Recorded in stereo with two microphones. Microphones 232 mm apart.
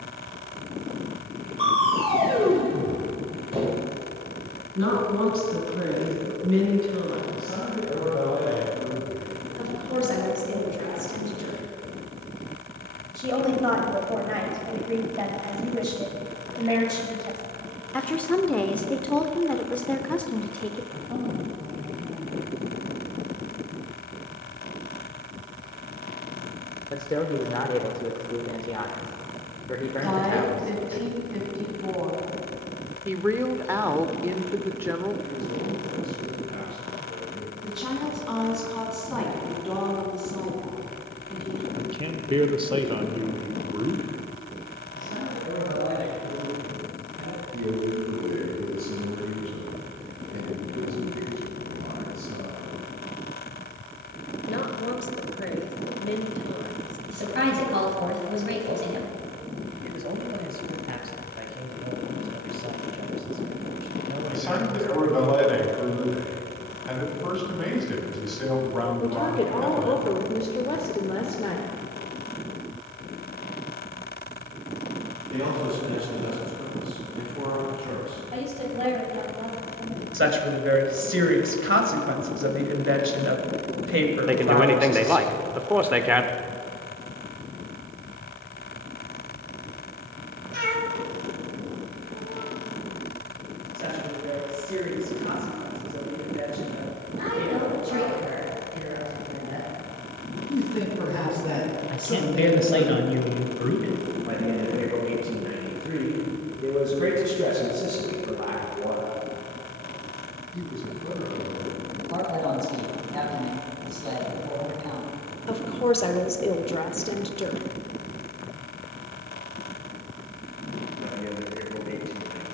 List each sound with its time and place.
1.6 s crushing: 25° right (ahead or behind), 1.8 m
4.8 s a woman speaking: 75° right (ahead or behind), 4 m
7.3 s a man speaking: 45° left (ahead or behind), 4 m
9.6 s a woman speaking: 40° right (ahead or behind), 5.5 m
13.2 s a woman speaking: 15° right (ahead or behind), 2.5 m
17.9 s a woman speaking: 5° left (ahead or behind), 0.8 m
20.9 s a woman speaking: 25° right (ahead or behind), 2.5 m
26.9 s a man speaking: 20° left (ahead or behind), 1.1 m
30.0 s a woman speaking: 5° right (ahead or behind), 3 m
33.0 s a woman speaking: 10° right (ahead or behind), 0.8 m
35.2 s a man speaking: 40° right (ahead or behind), 5 m
37.6 s a woman speaking: centre (ahead or behind), 5 m
41.8 s a man speaking: 25° right (ahead or behind), 0.9 m
44.9 s a man speaking: 35° right (ahead or behind), 5.5 m
47.5 s a man speaking: 70° right (ahead or behind), 4.5 m
54.5 s a woman speaking: 55° left (ahead or behind), 1.3 m
57.1 s a woman speaking: 60° right (ahead or behind), 2.5 m
59.8 s a man speaking: 40° right (ahead or behind), 1.8 m
64.3 s a man speaking: centre (ahead or behind), 3 m
69.0 s a woman speaking: 25° left (ahead or behind), 1.0 m
75.3 s a man speaking: 25° right (ahead or behind), 5 m
78.3 s a woman speaking: 30° right (ahead or behind), 2.5 m
80.1 s a woman speaking: 65° right (ahead or behind), 1.6 m
84.3 s a man speaking: 10° right (ahead or behind), 0.8 m
90.5 s a cat meowing: 50° right (ahead or behind), 1.4 m
93.8 s a woman speaking: 40° right (ahead or behind), 5.5 m
97.2 s a woman speaking: 40° right (ahead or behind), 4 m
100.5 s a man speaking: 20° left (ahead or behind), 4.5 m
101.9 s a man speaking: 65° left (ahead or behind), 1.6 m
104.2 s a man speaking: 30° right (ahead or behind), 4 m
110.5 s a man speaking: 45° left (ahead or behind), 3.5 m
112.1 s a man speaking: 20° right (ahead or behind), 4 m
115.5 s a woman speaking: 25° left (ahead or behind), 1.0 m
121.0 s a man speaking: 45° right (ahead or behind), 3.5 m